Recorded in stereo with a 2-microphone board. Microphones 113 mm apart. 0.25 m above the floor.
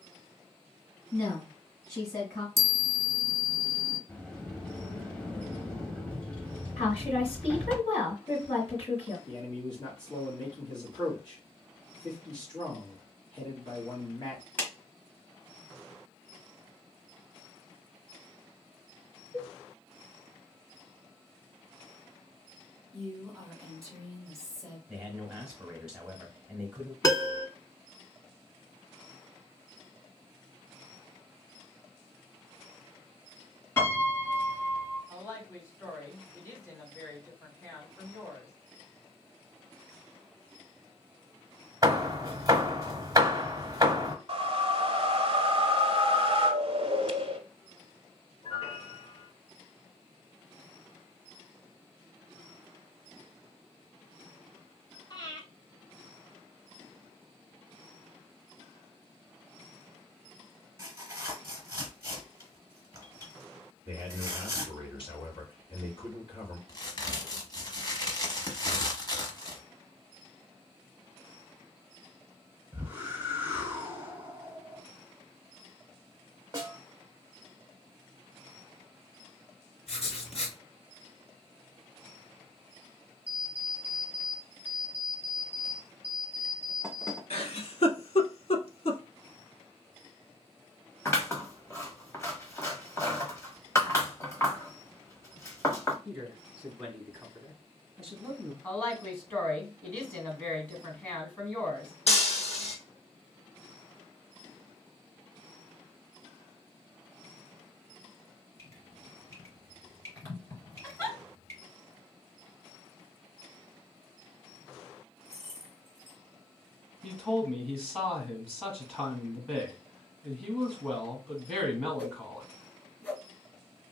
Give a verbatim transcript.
No, she said calmly. How should I speed? Very well, replied Petruchio. The enemy was not slow in making his approach. Fifty strong, headed by one Matt. You are entering the set. They had no aspirators, however, and they couldn't... A likely story. It is in a very different hand from yours. They had no aspirators, however, and they couldn't cover. Peter, said Wendy the comforter, I should love you. A likely story. It is in a very different hand from yours. He told me he saw him such a time in the bay, and he was well, but very melancholy.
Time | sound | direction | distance
1.1 | a woman speaking | 35° left (ahead or behind) | 2.0 m
2.6 | a chime | 20° left (ahead or behind) | 1.5 m
4.1 | a sliding door | 10° left (ahead or behind) | 0.7 m
6.8 | a woman speaking | 60° left (ahead or behind) | 2.5 m
9.3 | a man speaking | 40° left (ahead or behind) | 1.8 m
14.6 | a clap | 20° left (ahead or behind) | 1.1 m
19.3 | a cowbell | 70° left (ahead or behind) | 1.8 m
22.9 | a woman speaking | 5° left (ahead or behind) | 1.1 m
24.9 | a man speaking | 10° right (ahead or behind) | 1.0 m
27.0 | a piano | 35° left (ahead or behind) | 1.0 m
33.8 | a piano | 30° left (ahead or behind) | 2.5 m
35.1 | a woman speaking | 30° left (ahead or behind) | 1.7 m
41.8 | hammering | 30° right (ahead or behind) | 1.0 m
44.3 | a whoosh | 55° right (ahead or behind) | 0.6 m
48.4 | a piano | 65° left (ahead or behind) | 2.5 m
55.1 | breathing | 40° left (ahead or behind) | 1.1 m
60.8 | tearing paper | 25° right (ahead or behind) | 1.4 m
63.9 | a man speaking | 55° left (ahead or behind) | 2.5 m
66.7 | a crack | 40° left (ahead or behind) | 1.0 m
72.7 | a whoosh | 20° right (ahead or behind) | 1.0 m
76.5 | a snare drum | 35° right (ahead or behind) | 0.9 m
79.9 | writing | 65° left (ahead or behind) | 2.5 m
83.3 | an alarm clock | 25° left (ahead or behind) | 1.0 m
87.3 | a giggle | 65° left (ahead or behind) | 0.7 m
91.0 | scissors | 25° left (ahead or behind) | 1.2 m
96.0 | a man speaking | 5° right (ahead or behind) | 1.2 m
98.6 | a woman speaking | 15° left (ahead or behind) | 1.9 m
102.1 | breaking glass | 70° left (ahead or behind) | 2 m
108.6 | dripping | 30° left (ahead or behind) | 2.5 m
110.8 | a giggle | 25° left (ahead or behind) | 1.6 m
115.2 | keys jangling | 5° left (ahead or behind) | 1.1 m
117.0 | a man speaking | 10° left (ahead or behind) | 1.5 m
122.0 | a whoosh | 15° left (ahead or behind) | 0.9 m